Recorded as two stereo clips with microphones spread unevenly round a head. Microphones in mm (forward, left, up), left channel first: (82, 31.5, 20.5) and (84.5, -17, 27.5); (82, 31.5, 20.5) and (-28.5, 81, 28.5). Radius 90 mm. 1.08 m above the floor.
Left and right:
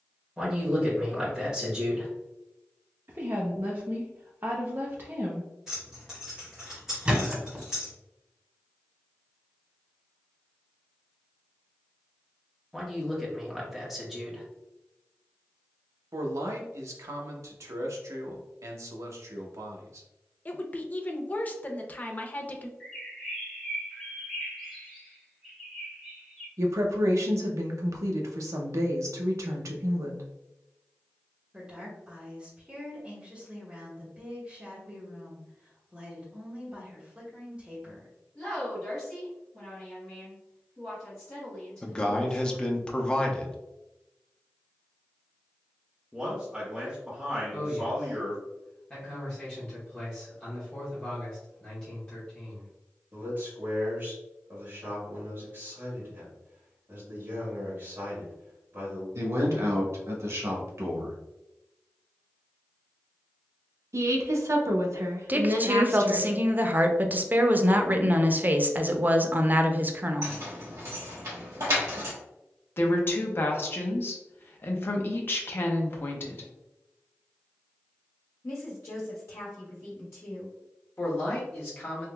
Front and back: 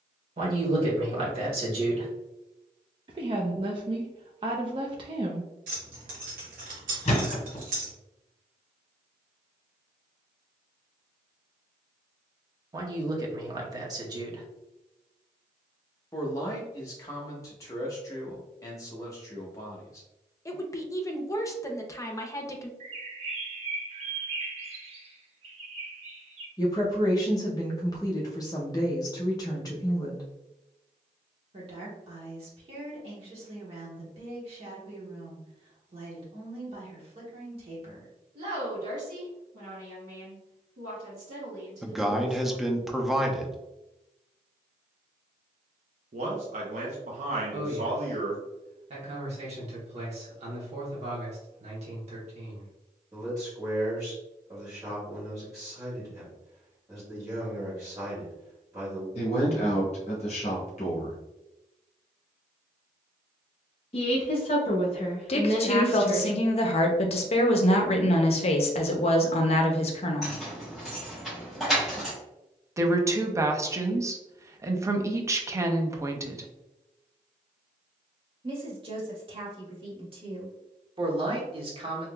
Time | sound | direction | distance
0.4 | a man speaking | 170° right | 1.3 m
3.1 | a woman speaking | 150° right | 0.5 m
5.7 | keys jangling | 175° right | 0.9 m
7.0 | a thud | 35° right | 1.0 m
12.7 | a man speaking | 170° left | 0.7 m
16.1 | a man speaking | 90° right | 0.6 m
20.4 | a woman speaking | 40° left | 0.7 m
22.8 | a bird | 170° left | 0.7 m
26.6 | a woman speaking | 90° right | 0.5 m
31.5 | a woman speaking | 165° right | 1.1 m
38.4 | a woman speaking | 165° left | 1.3 m
41.8 | a man speaking | 65° left | 0.6 m
46.1 | a man speaking | 170° right | 0.7 m
47.5 | a man speaking | 155° left | 1.1 m
53.1 | a man speaking | 135° right | 1.9 m
59.1 | a man speaking | 75° right | 0.9 m
63.9 | a woman speaking | 75° right | 0.6 m
65.3 | a woman speaking | 35° right | 0.6 m
70.2 | keys jangling | 115° right | 1.0 m
72.8 | a woman speaking | 90° left | 0.7 m
78.4 | a woman speaking | 115° left | 1.3 m
81.0 | a man speaking | 120° left | 1.3 m